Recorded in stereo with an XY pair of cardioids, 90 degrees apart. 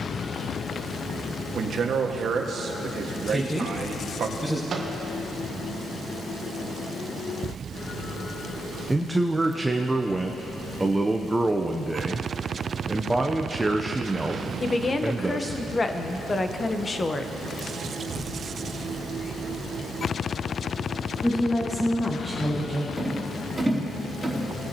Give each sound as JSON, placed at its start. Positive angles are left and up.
{"t": 1.5, "sound": "a man speaking", "azimuth_deg": -60, "distance_m": 1.6}
{"t": 3.3, "sound": "a woman speaking", "azimuth_deg": 20, "distance_m": 4.5}
{"t": 4.7, "sound": "a microwave", "azimuth_deg": -60, "distance_m": 1.5}
{"t": 8.9, "sound": "a man speaking", "azimuth_deg": -20, "distance_m": 0.7}
{"t": 14.6, "sound": "a woman speaking", "azimuth_deg": 30, "distance_m": 0.9}
{"t": 21.2, "sound": "a woman speaking", "azimuth_deg": 15, "distance_m": 1.4}
{"t": 23.0, "sound": "a rattle", "azimuth_deg": -15, "distance_m": 3.5}